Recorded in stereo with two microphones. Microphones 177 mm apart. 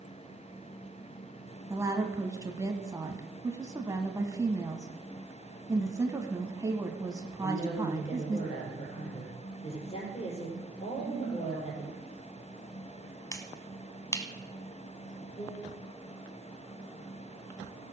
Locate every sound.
1.7 s a woman speaking: 20° right (ahead or behind), 1.0 m
7.4 s a woman speaking: 35° left (ahead or behind), 5 m
10.8 s a giggle: centre (ahead or behind), 3 m
13.3 s a finger snap: 20° left (ahead or behind), 0.9 m
15.4 s a piano: 70° left (ahead or behind), 4.5 m